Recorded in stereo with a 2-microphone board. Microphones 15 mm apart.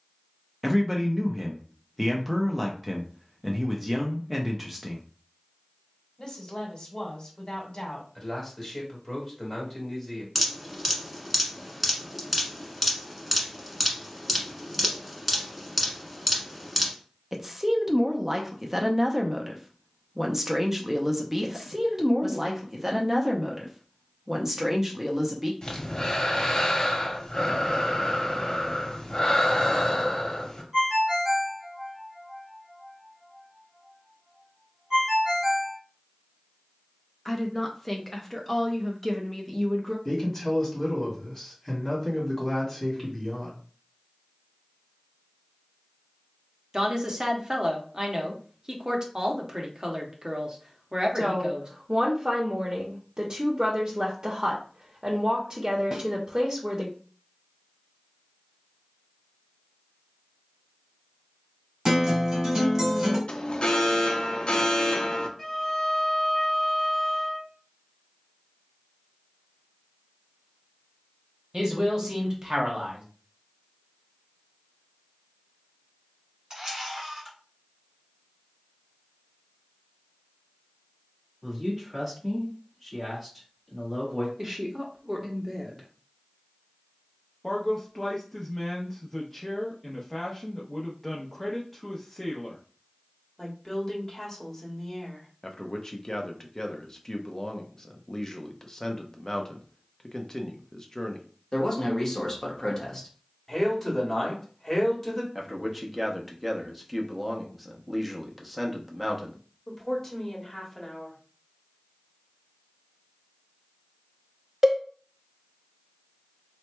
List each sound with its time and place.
0.6 s a man speaking: 5° right (ahead or behind), 0.6 m
6.2 s a woman speaking: 55° left (ahead or behind), 1.3 m
8.2 s a man speaking: 5° left (ahead or behind), 1.8 m
10.3 s dripping: 10° right (ahead or behind), 1.2 m
17.3 s a woman speaking: 15° right (ahead or behind), 0.6 m
21.4 s a woman speaking: 20° right (ahead or behind), 0.7 m
25.6 s breathing: 40° left (ahead or behind), 0.8 m
30.7 s a ringtone: 35° right (ahead or behind), 1.5 m
37.2 s a woman speaking: 5° left (ahead or behind), 0.5 m
40.0 s a man speaking: 15° left (ahead or behind), 2 m
46.7 s a woman speaking: 45° right (ahead or behind), 0.8 m
51.1 s a woman speaking: 40° right (ahead or behind), 0.8 m
55.9 s a snare drum: 40° right (ahead or behind), 0.7 m
61.9 s a guitar: 40° right (ahead or behind), 1.7 m
63.3 s an alarm: 65° left (ahead or behind), 0.5 m
65.4 s a violin: 15° left (ahead or behind), 1.4 m
71.5 s a man speaking: 40° right (ahead or behind), 1.3 m
76.5 s a camera shutter: 40° right (ahead or behind), 1.8 m
81.4 s a man speaking: 15° right (ahead or behind), 1.8 m
84.4 s a woman speaking: 15° right (ahead or behind), 1.0 m
87.4 s a man speaking: 20° left (ahead or behind), 0.6 m
93.4 s a woman speaking: 15° left (ahead or behind), 1.4 m
95.4 s a man speaking: 30° left (ahead or behind), 0.6 m
101.5 s a man speaking: 30° left (ahead or behind), 1.2 m
103.5 s a man speaking: 15° left (ahead or behind), 1.4 m
105.3 s a man speaking: centre (ahead or behind), 0.7 m
109.7 s a woman speaking: 10° left (ahead or behind), 1.5 m
114.6 s a cowbell: 20° right (ahead or behind), 0.6 m